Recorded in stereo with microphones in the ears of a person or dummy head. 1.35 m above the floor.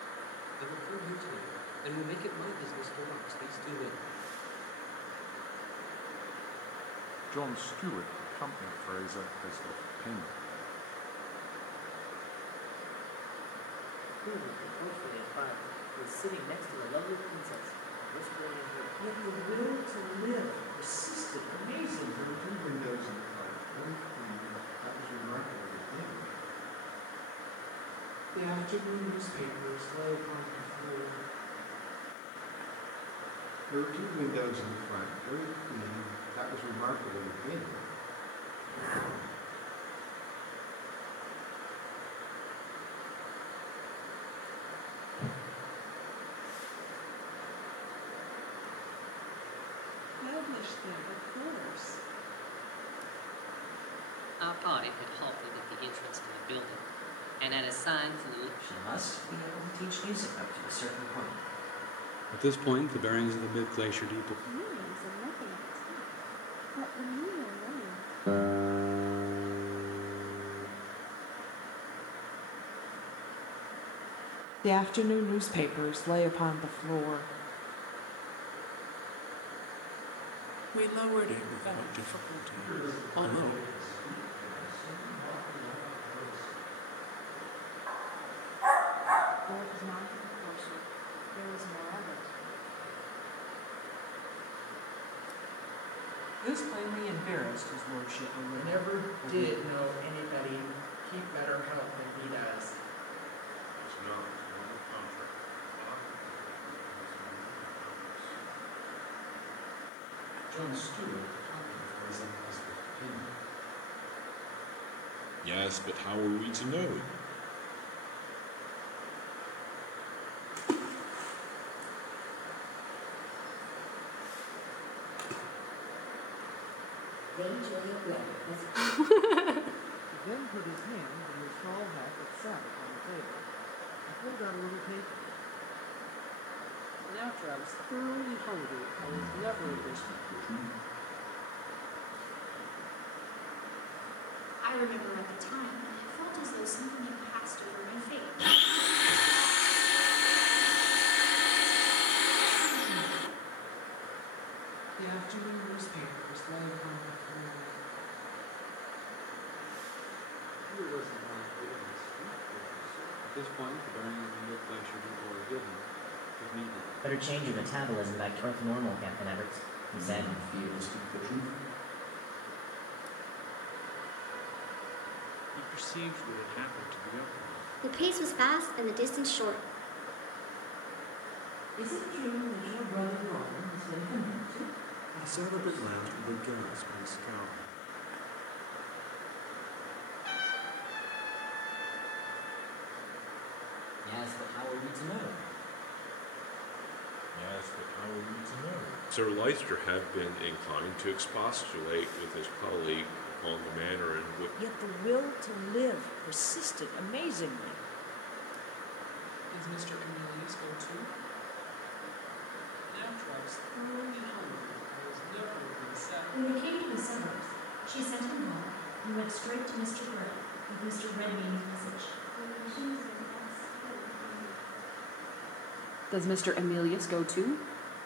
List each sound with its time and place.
0.6 s a man speaking: 55° left (ahead or behind), 1.4 m
7.3 s a man speaking: 10° left (ahead or behind), 0.6 m
14.1 s a man speaking: 40° left (ahead or behind), 1.2 m
19.0 s a woman speaking: 80° right, 2 m
22.2 s a man speaking: 75° right (ahead or behind), 3 m
28.4 s a woman speaking: 75° right (ahead or behind), 1.5 m
33.7 s a man speaking: 40° right (ahead or behind), 3 m
38.6 s a whoosh: 65° right (ahead or behind), 1.9 m
45.2 s a whoosh: 20° left (ahead or behind), 0.6 m
50.2 s a woman speaking: 50° right (ahead or behind), 0.7 m
54.4 s a man speaking: 70° right (ahead or behind), 0.7 m
58.6 s a man speaking: 10° left (ahead or behind), 3.5 m
62.3 s a man speaking: 35° left (ahead or behind), 0.6 m
64.5 s a woman speaking: 10° right (ahead or behind), 0.7 m
68.3 s a guitar: 25° right (ahead or behind), 1.1 m
74.6 s a woman speaking: 25° left (ahead or behind), 0.6 m
80.7 s a woman speaking: 70° left (ahead or behind), 0.5 m
82.5 s a man speaking: 60° right (ahead or behind), 7 m
87.9 s a dog barking: 15° right (ahead or behind), 2.5 m
89.5 s a woman speaking: 5° left (ahead or behind), 3.5 m
96.4 s a woman speaking: 5° right (ahead or behind), 2.5 m
98.5 s a woman speaking: 55° right (ahead or behind), 2.5 m
103.7 s a man speaking: 60° right (ahead or behind), 2.5 m
110.5 s a man speaking: 35° right (ahead or behind), 5 m
115.4 s a man speaking: 40° right (ahead or behind), 0.9 m
120.6 s a splash: 15° right (ahead or behind), 1.2 m
127.3 s a woman speaking: 20° right (ahead or behind), 6.5 m
128.8 s laughter: centre (ahead or behind), 0.7 m
130.1 s a man speaking: 30° left (ahead or behind), 0.5 m
137.1 s a man speaking: 10° right (ahead or behind), 0.6 m
139.0 s a man speaking: 20° left (ahead or behind), 4.5 m
144.6 s a woman speaking: 80° left, 4 m
148.4 s a blender: 65° left (ahead or behind), 0.7 m
155.0 s a woman speaking: 75° left (ahead or behind), 1.3 m
160.7 s a man speaking: 5° left (ahead or behind), 1.3 m
163.2 s a man speaking: 5° left (ahead or behind), 1.2 m
167.0 s a man speaking: 10° right (ahead or behind), 1.6 m
169.9 s a man speaking: 70° right (ahead or behind), 5 m
175.6 s a man speaking: 60° left (ahead or behind), 0.5 m
177.8 s a woman speaking: 45° right (ahead or behind), 0.8 m
181.8 s a woman speaking: 15° right (ahead or behind), 3.5 m
185.2 s a man speaking: 75° right (ahead or behind), 0.9 m
190.2 s a trumpet: 30° left (ahead or behind), 2.5 m
194.0 s a man speaking: 15° left (ahead or behind), 1.9 m
197.3 s a man speaking: 20° left (ahead or behind), 1.1 m
199.1 s a man speaking: 50° left (ahead or behind), 0.6 m
204.6 s a woman speaking: 40° left (ahead or behind), 0.6 m
209.5 s a woman speaking: 85° left, 1.9 m
212.9 s a man speaking: 60° right (ahead or behind), 2.5 m
216.3 s a woman speaking: 45° right (ahead or behind), 3.5 m
222.3 s a woman speaking: centre (ahead or behind), 6 m
226.1 s a woman speaking: 10° left (ahead or behind), 0.7 m